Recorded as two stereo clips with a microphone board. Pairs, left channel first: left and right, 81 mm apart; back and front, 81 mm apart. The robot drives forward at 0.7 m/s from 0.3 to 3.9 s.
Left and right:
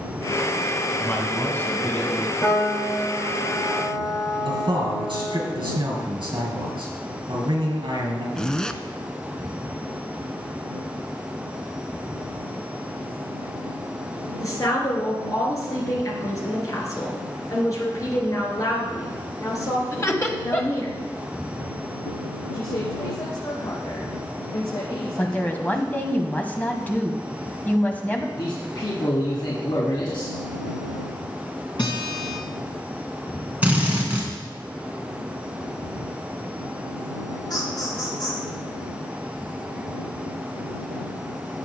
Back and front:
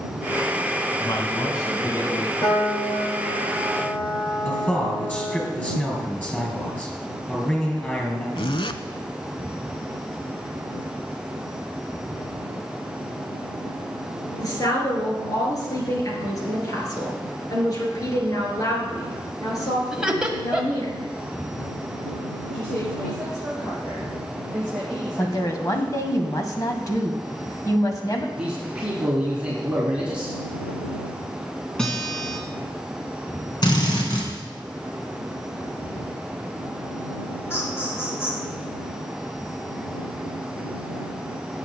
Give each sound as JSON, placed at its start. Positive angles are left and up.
{"t": 1.0, "sound": "a man speaking", "azimuth_deg": 150, "distance_m": 2.5}
{"t": 2.4, "sound": "a piano", "azimuth_deg": 135, "distance_m": 2.5}
{"t": 4.5, "sound": "a man speaking", "azimuth_deg": -110, "distance_m": 4.0}
{"t": 8.3, "sound": "a zipper", "azimuth_deg": 170, "distance_m": 0.6}
{"t": 14.4, "sound": "a woman speaking", "azimuth_deg": 135, "distance_m": 3.5}
{"t": 19.9, "sound": "laughter", "azimuth_deg": 70, "distance_m": 1.9}
{"t": 22.5, "sound": "a woman speaking", "azimuth_deg": 100, "distance_m": 4.5}
{"t": 25.2, "sound": "a woman speaking", "azimuth_deg": 150, "distance_m": 1.5}
{"t": 28.4, "sound": "a man speaking", "azimuth_deg": 75, "distance_m": 3.0}
{"t": 31.8, "sound": "a guitar", "azimuth_deg": 100, "distance_m": 2.5}
{"t": 33.6, "sound": "a drill", "azimuth_deg": -160, "distance_m": 2.5}
{"t": 37.5, "sound": "laughter", "azimuth_deg": 120, "distance_m": 4.0}